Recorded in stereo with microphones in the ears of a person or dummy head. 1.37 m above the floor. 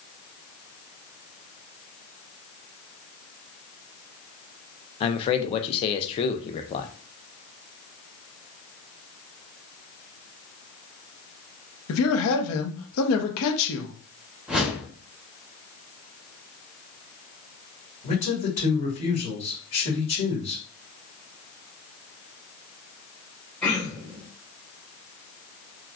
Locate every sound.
5.0 s a man speaking: 30° left (ahead or behind), 0.5 m
11.9 s a man speaking: 80° left, 0.8 m
14.5 s a whoosh: 5° right (ahead or behind), 0.8 m
18.0 s a man speaking: 45° left (ahead or behind), 1.9 m
23.6 s throat clearing: 5° left (ahead or behind), 1.1 m